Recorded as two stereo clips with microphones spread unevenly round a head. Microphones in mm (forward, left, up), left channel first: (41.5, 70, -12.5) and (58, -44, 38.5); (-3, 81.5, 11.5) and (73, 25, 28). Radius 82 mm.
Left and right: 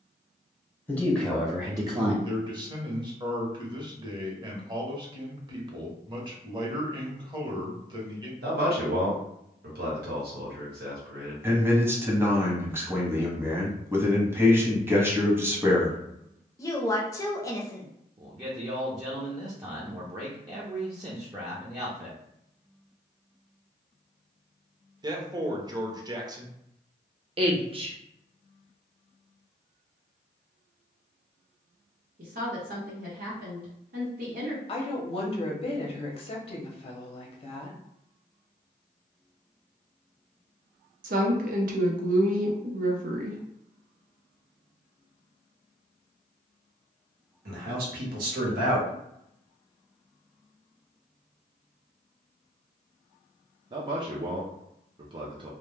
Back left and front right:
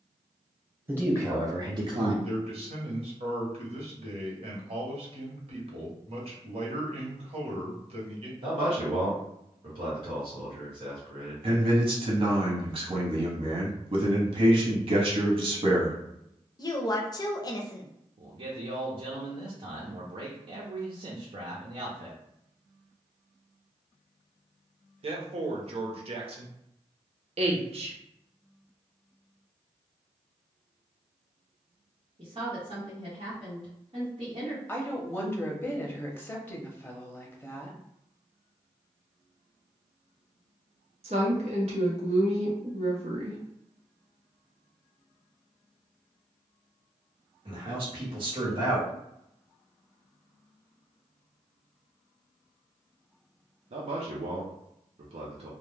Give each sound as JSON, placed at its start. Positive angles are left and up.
{"t": 0.9, "sound": "a man speaking", "azimuth_deg": 40, "distance_m": 0.9}
{"t": 2.2, "sound": "a man speaking", "azimuth_deg": -30, "distance_m": 1.0}
{"t": 8.4, "sound": "a man speaking", "azimuth_deg": -95, "distance_m": 1.0}
{"t": 11.4, "sound": "a man speaking", "azimuth_deg": -15, "distance_m": 1.0}
{"t": 16.6, "sound": "a woman speaking", "azimuth_deg": 125, "distance_m": 0.6}
{"t": 18.2, "sound": "a man speaking", "azimuth_deg": -10, "distance_m": 0.7}
{"t": 25.0, "sound": "a man speaking", "azimuth_deg": -20, "distance_m": 0.8}
{"t": 27.4, "sound": "a woman speaking", "azimuth_deg": -30, "distance_m": 0.7}
{"t": 32.2, "sound": "a woman speaking", "azimuth_deg": -95, "distance_m": 0.9}
{"t": 34.7, "sound": "a woman speaking", "azimuth_deg": 75, "distance_m": 0.7}
{"t": 41.0, "sound": "a woman speaking", "azimuth_deg": -80, "distance_m": 0.7}
{"t": 47.5, "sound": "a man speaking", "azimuth_deg": -90, "distance_m": 1.0}
{"t": 53.7, "sound": "a man speaking", "azimuth_deg": -20, "distance_m": 0.6}